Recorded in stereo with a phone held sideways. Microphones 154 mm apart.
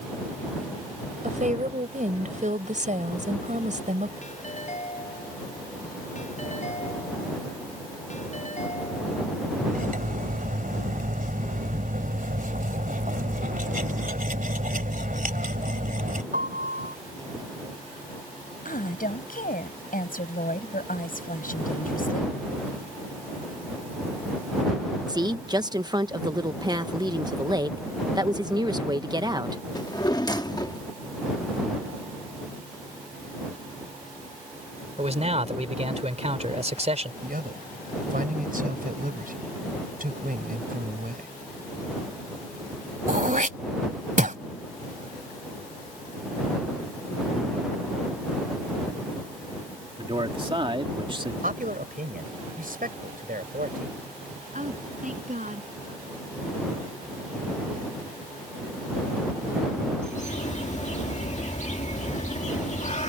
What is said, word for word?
A favorable wind filled the sails and promised them a I don't care, answered Lloyd, her eyes flashing dangerously. See, just in front of the little path leading to the lake, that was his nearest way to get out. It was now that we began to encounter a succession. The other, finding itself at liberty, took wing and flew away. The door at the side, which said popular opinion, respectful to their authority. Oh, thank God.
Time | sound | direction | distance
1.2 | a woman speaking | 55° right (ahead or behind) | ?
4.2 | a ringtone | 50° left (ahead or behind) | ?
9.7 | cutlery clinking | 65° right (ahead or behind) | ?
16.3 | a piano | 65° right (ahead or behind) | ?
18.6 | a woman speaking | 65° left (ahead or behind) | ?
25.1 | a woman speaking | 25° right (ahead or behind) | ?
29.8 | a drawer | 25° left (ahead or behind) | ?
35.0 | a man speaking | 45° right (ahead or behind) | ?
37.2 | a man speaking | 65° right (ahead or behind) | ?
43.1 | throat clearing | 60° right (ahead or behind) | ?
50.0 | a man speaking | 35° right (ahead or behind) | ?
51.4 | a man speaking | 70° right (ahead or behind) | ?
54.5 | a woman speaking | 55° right (ahead or behind) | ?
60.0 | a bird | 50° left (ahead or behind) | ?